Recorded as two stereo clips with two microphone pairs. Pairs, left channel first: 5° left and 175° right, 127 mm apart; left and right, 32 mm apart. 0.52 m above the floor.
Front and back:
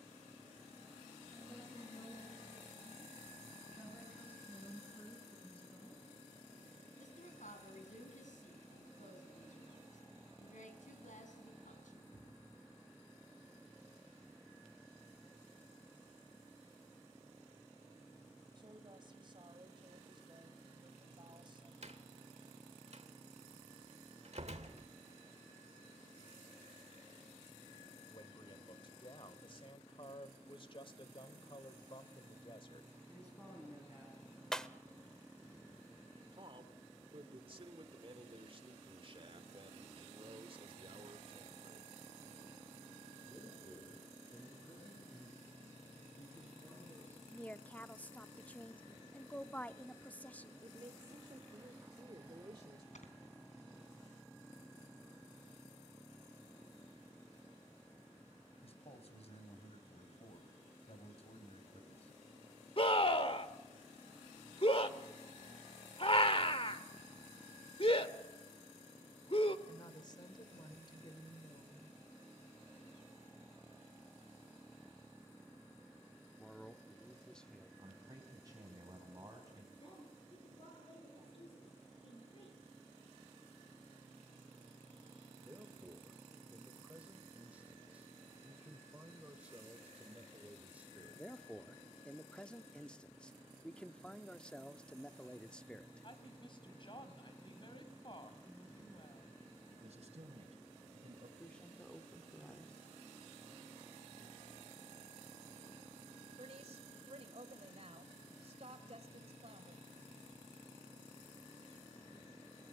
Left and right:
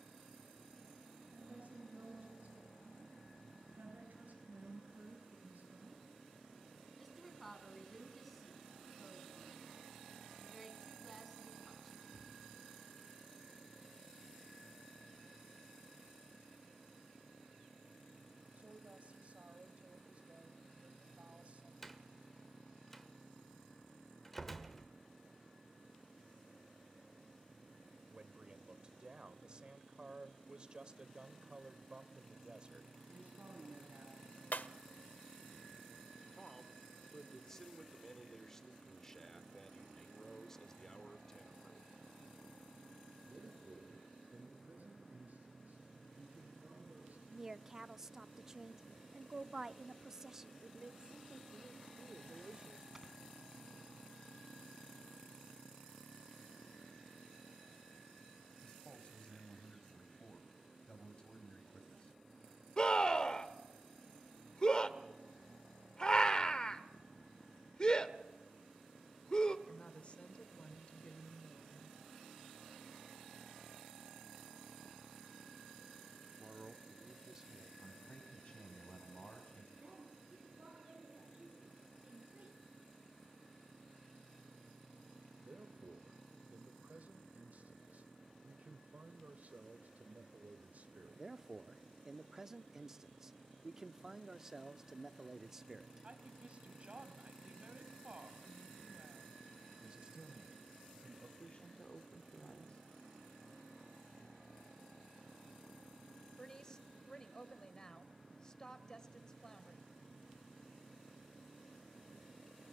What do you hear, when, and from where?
1.3 s a woman speaking: 55° right, 9.5 m; by 6.0 s 75° right, 8 m
7.0 s a woman speaking: 5° left, 4.5 m
12.1 s a thud: 10° left, 9 m
18.6 s a woman speaking: 125° right, 2.5 m
21.8 s a door slam: 175° left, 1.6 m
28.1 s a man speaking: 35° right, 1.6 m
33.1 s a man speaking: 70° right, 4.5 m
34.5 s breaking glass: 90° left, 0.8 m
36.3 s a man speaking: 160° left, 1.7 m
43.3 s a man speaking: 60° right, 7.5 m
47.3 s a woman speaking: 50° right, 0.6 m
50.6 s a woman speaking: 130° right, 1.4 m
53.0 s snoring: 10° right, 3 m
58.6 s a man speaking: 35° left, 3.5 m
62.8 s a scream: 35° left, 1.4 m
69.7 s a woman speaking: 55° left, 2 m
76.4 s a man speaking: 65° right, 1.0 m
77.8 s a man speaking: 125° left, 4.5 m
79.8 s a woman speaking: 35° right, 8.5 m
85.4 s a man speaking: 95° right, 1.8 m
91.2 s a man speaking: 60° right, 0.7 m
96.0 s a woman speaking: 40° right, 3 m
99.7 s a man speaking: 145° right, 3 m
101.4 s a woman speaking: 85° left, 1.6 m
106.4 s a woman speaking: 160° left, 2 m